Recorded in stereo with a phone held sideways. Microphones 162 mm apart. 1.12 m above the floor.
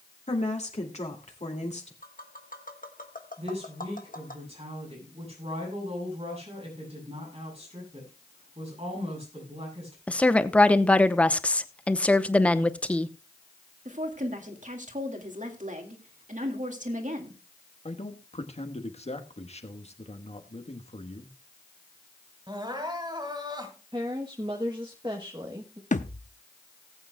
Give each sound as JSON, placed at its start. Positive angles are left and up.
{"t": 0.3, "sound": "a woman speaking", "side_deg": 45, "distance_m": 2.0}
{"t": 2.0, "sound": "tapping", "side_deg": 60, "distance_m": 1.5}
{"t": 3.4, "sound": "a woman speaking", "side_deg": -40, "distance_m": 8.0}
{"t": 10.1, "sound": "a woman speaking", "side_deg": 10, "distance_m": 0.7}
{"t": 13.8, "sound": "a woman speaking", "side_deg": -50, "distance_m": 2.0}
{"t": 17.9, "sound": "a man speaking", "side_deg": 40, "distance_m": 1.3}
{"t": 22.5, "sound": "crying", "side_deg": -30, "distance_m": 2.0}
{"t": 23.9, "sound": "a woman speaking", "side_deg": -30, "distance_m": 1.0}
{"t": 25.9, "sound": "a thud", "side_deg": 50, "distance_m": 0.7}